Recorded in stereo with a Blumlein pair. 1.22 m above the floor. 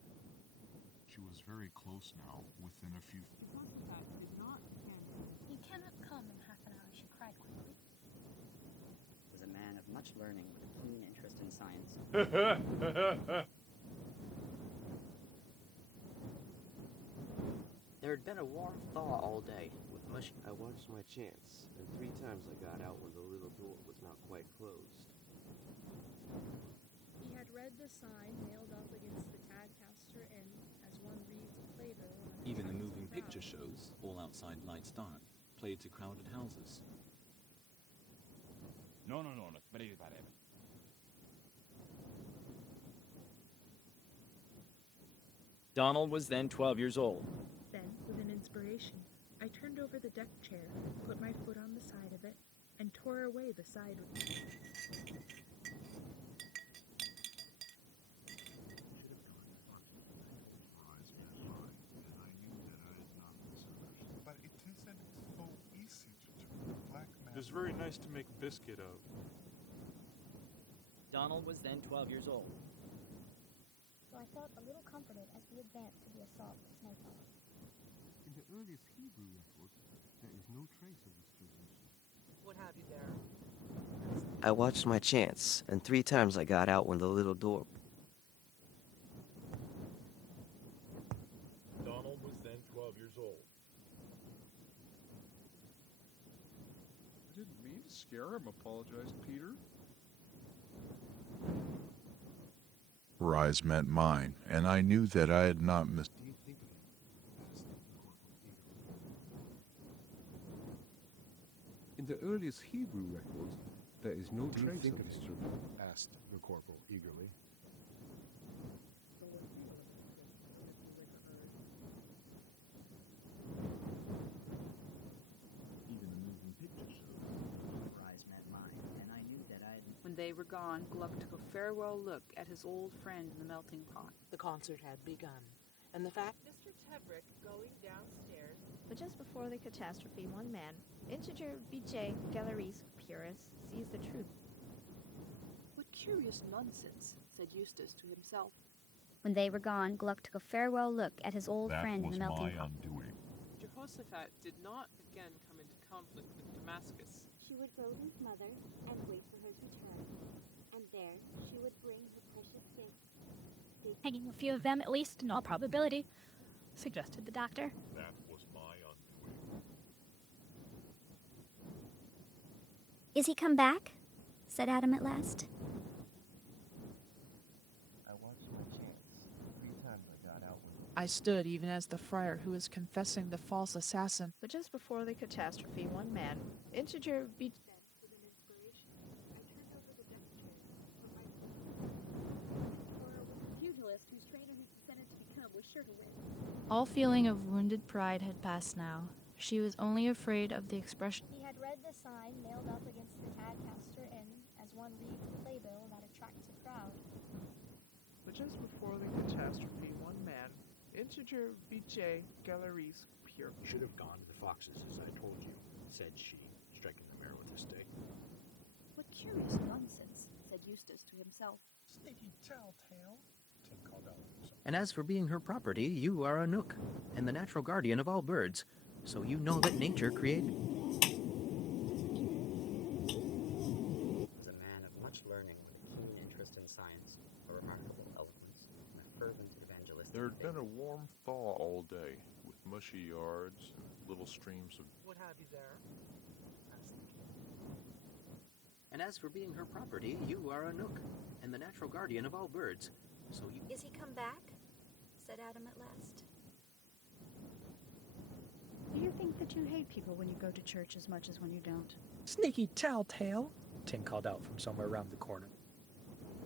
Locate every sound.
1.1 s a man speaking: 20° left
3.4 s a woman speaking: 70° left
5.5 s a woman speaking: 40° left
9.3 s a man speaking: 50° left
12.1 s laughter: 5° right
18.0 s a man speaking: 35° left
20.4 s a man speaking: 25° right
27.2 s a woman speaking: 30° left
32.5 s a man speaking: 5° right
39.0 s a man speaking: 40° right
45.8 s a man speaking: 20° left
47.7 s a woman speaking: 50° left
54.1 s a clink: 30° right
58.9 s a man speaking: 65° left
60.7 s a man speaking: 55° left
64.2 s a man speaking: 30° left
67.3 s a man speaking: 20° left
71.1 s a man speaking: 65° right
74.1 s a woman speaking: 25° left
78.3 s a man speaking: 15° left
82.4 s a woman speaking: 35° right
84.4 s a man speaking: 35° left
87.8 s a thud: 45° right
91.8 s a man speaking: 40° right
97.3 s a man speaking: 30° left
103.2 s a man speaking: 25° right
106.2 s a man speaking: 40° left
112.0 s a man speaking: 5° left
114.5 s a man speaking: 70° right
119.2 s a woman speaking: 65° left
125.9 s a man speaking: 45° left
127.9 s a man speaking: 65° left
130.0 s a woman speaking: 35° left
134.3 s a woman speaking: 45° left
136.4 s a woman speaking: 50° right
138.9 s a woman speaking: 5° left
145.8 s a woman speaking: 65° right
149.2 s a woman speaking: 15° left
151.7 s a man speaking: 15° left
153.6 s a woman speaking: 10° left
157.4 s a woman speaking: 70° right
164.0 s a woman speaking: 15° right
167.9 s a man speaking: 50° left
173.2 s a woman speaking: 5° right
178.0 s a man speaking: 65° right
181.0 s a woman speaking: 15° right
184.4 s a woman speaking: 35° left
187.7 s a woman speaking: 60° left
193.5 s a woman speaking: 65° left
196.7 s a woman speaking: straight ahead
201.3 s a woman speaking: 30° left
208.3 s a woman speaking: 60° left
213.6 s a man speaking: 65° left
219.0 s a woman speaking: 70° left
221.9 s a man speaking: 30° left
224.7 s a man speaking: 10° left
229.5 s a pop: 35° left
234.4 s a man speaking: 70° left
240.1 s a man speaking: 40° left
245.0 s a woman speaking: 50° right
248.9 s a man speaking: 40° left
253.7 s a woman speaking: 5° right
258.9 s a woman speaking: 55° left
262.3 s a man speaking: 10° right